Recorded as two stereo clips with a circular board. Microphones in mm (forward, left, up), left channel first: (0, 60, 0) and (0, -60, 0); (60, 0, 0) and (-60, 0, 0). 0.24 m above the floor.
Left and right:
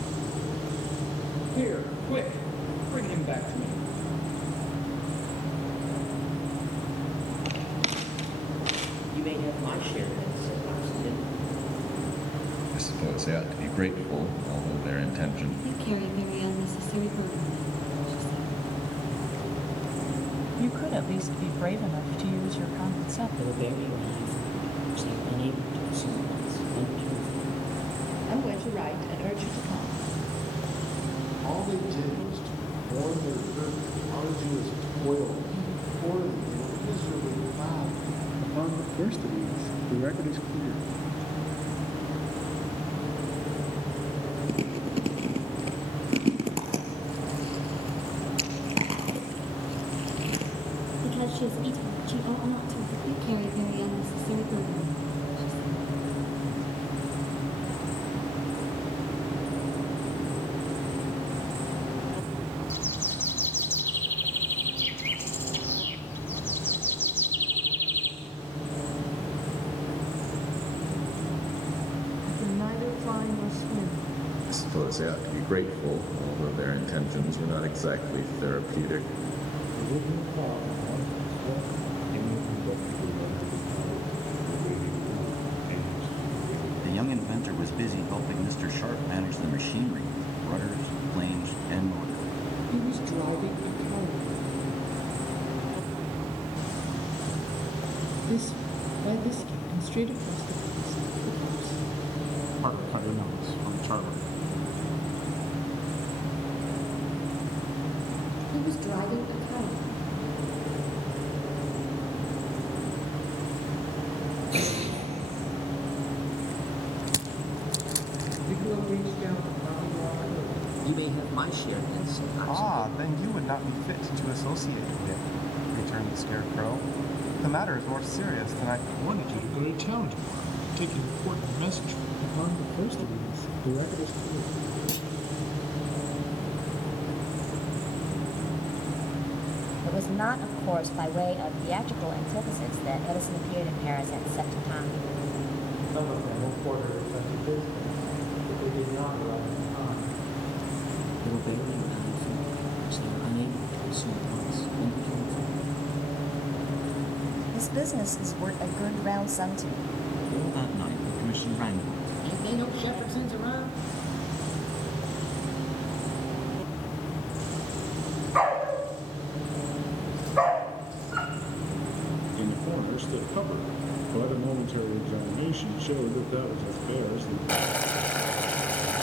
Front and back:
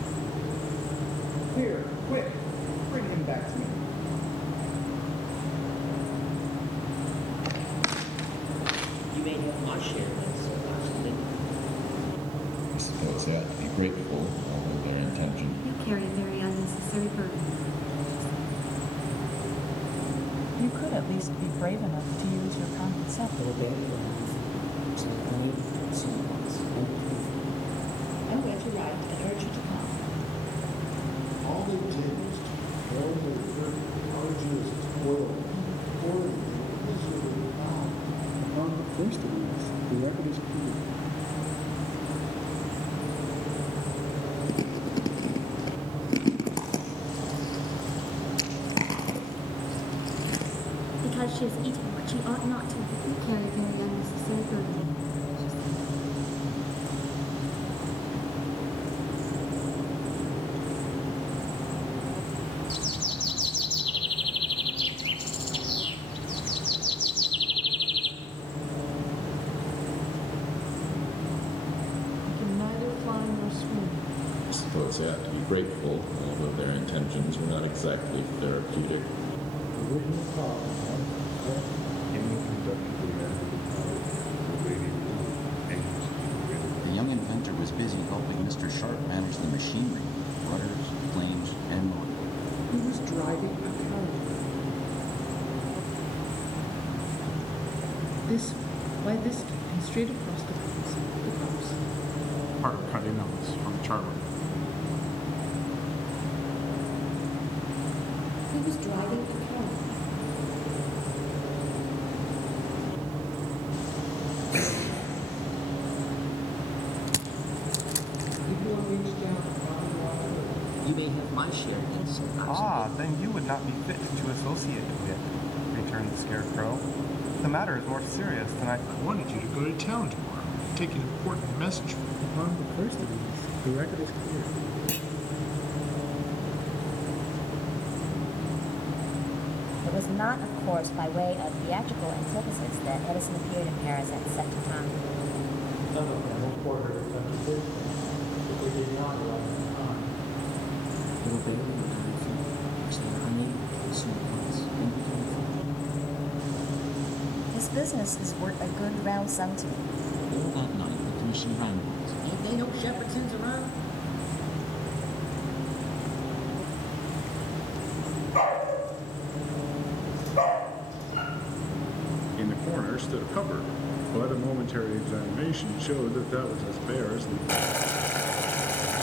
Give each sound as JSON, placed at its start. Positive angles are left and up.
{"t": 1.6, "sound": "a man speaking", "azimuth_deg": 65, "distance_m": 5.0}
{"t": 7.5, "sound": "footsteps", "azimuth_deg": -115, "distance_m": 5.5}
{"t": 9.1, "sound": "a man speaking", "azimuth_deg": -15, "distance_m": 6.0}
{"t": 12.7, "sound": "a man speaking", "azimuth_deg": -170, "distance_m": 4.0}
{"t": 15.6, "sound": "a woman speaking", "azimuth_deg": 70, "distance_m": 3.0}
{"t": 20.6, "sound": "a woman speaking", "azimuth_deg": -20, "distance_m": 1.0}
{"t": 23.4, "sound": "a man speaking", "azimuth_deg": -65, "distance_m": 4.5}
{"t": 28.3, "sound": "a woman speaking", "azimuth_deg": -10, "distance_m": 5.0}
{"t": 31.4, "sound": "a man speaking", "azimuth_deg": -10, "distance_m": 7.0}
{"t": 38.4, "sound": "a man speaking", "azimuth_deg": -170, "distance_m": 3.5}
{"t": 44.5, "sound": "chewing", "azimuth_deg": -55, "distance_m": 2.5}
{"t": 51.0, "sound": "a woman speaking", "azimuth_deg": -85, "distance_m": 3.5}
{"t": 53.1, "sound": "a woman speaking", "azimuth_deg": -55, "distance_m": 2.5}
{"t": 62.7, "sound": "a bird", "azimuth_deg": 20, "distance_m": 1.0}
{"t": 72.3, "sound": "a woman speaking", "azimuth_deg": -145, "distance_m": 2.5}
{"t": 74.5, "sound": "a man speaking", "azimuth_deg": -30, "distance_m": 3.0}
{"t": 79.8, "sound": "a man speaking", "azimuth_deg": -60, "distance_m": 6.5}
{"t": 82.1, "sound": "a man speaking", "azimuth_deg": -95, "distance_m": 4.5}
{"t": 86.8, "sound": "a man speaking", "azimuth_deg": -30, "distance_m": 1.3}
{"t": 92.7, "sound": "a woman speaking", "azimuth_deg": -60, "distance_m": 3.5}
{"t": 98.3, "sound": "a woman speaking", "azimuth_deg": -85, "distance_m": 3.5}
{"t": 102.6, "sound": "a man speaking", "azimuth_deg": -90, "distance_m": 1.9}
{"t": 108.5, "sound": "a woman speaking", "azimuth_deg": 35, "distance_m": 5.5}
{"t": 114.5, "sound": "an explosion", "azimuth_deg": -65, "distance_m": 2.5}
{"t": 117.1, "sound": "crushing", "azimuth_deg": -130, "distance_m": 0.9}
{"t": 118.5, "sound": "a woman speaking", "azimuth_deg": -15, "distance_m": 4.5}
{"t": 120.8, "sound": "a man speaking", "azimuth_deg": 40, "distance_m": 1.9}
{"t": 122.5, "sound": "a man speaking", "azimuth_deg": 60, "distance_m": 1.2}
{"t": 128.9, "sound": "a man speaking", "azimuth_deg": -90, "distance_m": 2.5}
{"t": 132.2, "sound": "a man speaking", "azimuth_deg": 110, "distance_m": 2.5}
{"t": 134.9, "sound": "a clunk", "azimuth_deg": 65, "distance_m": 1.2}
{"t": 139.8, "sound": "a woman speaking", "azimuth_deg": 35, "distance_m": 1.1}
{"t": 145.9, "sound": "a man speaking", "azimuth_deg": -35, "distance_m": 9.0}
{"t": 151.2, "sound": "a man speaking", "azimuth_deg": 50, "distance_m": 2.5}
{"t": 157.5, "sound": "a woman speaking", "azimuth_deg": -50, "distance_m": 1.2}
{"t": 160.3, "sound": "a man speaking", "azimuth_deg": 25, "distance_m": 1.9}
{"t": 162.2, "sound": "a man speaking", "azimuth_deg": 50, "distance_m": 3.5}
{"t": 168.3, "sound": "a dog barking", "azimuth_deg": -10, "distance_m": 4.0}
{"t": 172.4, "sound": "a man speaking", "azimuth_deg": -90, "distance_m": 3.0}
{"t": 177.5, "sound": "boiling", "azimuth_deg": 40, "distance_m": 0.9}